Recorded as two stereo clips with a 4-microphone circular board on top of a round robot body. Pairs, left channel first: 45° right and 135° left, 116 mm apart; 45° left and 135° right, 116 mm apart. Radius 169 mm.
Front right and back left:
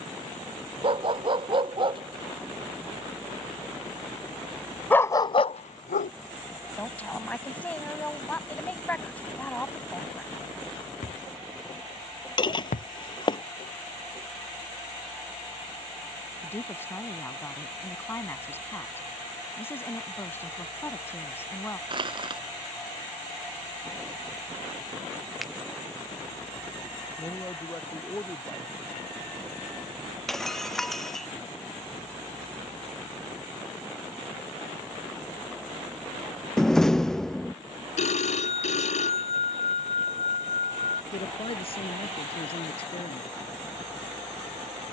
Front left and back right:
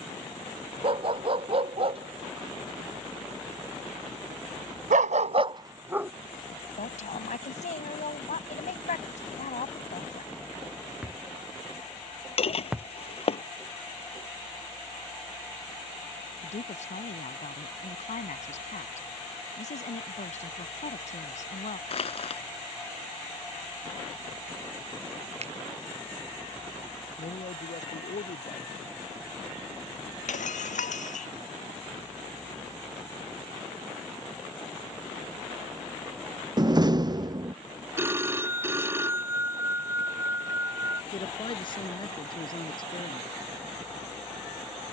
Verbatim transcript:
Tom, I can see how you might be the big rabbit. Now I'll be careful. The deepest starry yell gathered, and the climax was packed. Missus Inlet burst into a flood of tears, and well... Cameo directly ordered by her. He had applied the same method to his own experiment.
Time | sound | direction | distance
0.8 | a dog barking | straight behind | ?
6.8 | a woman speaking | 35° left | ?
11.0 | a thud | 55° right | ?
12.4 | dishes clattering | 5° left | ?
16.4 | a woman speaking | 25° left | ?
21.9 | crushing | 85° left | ?
25.4 | a finger snap | 135° right | ?
27.2 | a man speaking | 30° left | ?
30.3 | breaking glass | 40° left | ?
36.6 | a door slam | 125° right | ?
38.0 | a phone ringing | 65° right | ?
41.1 | a man speaking | 5° right | ?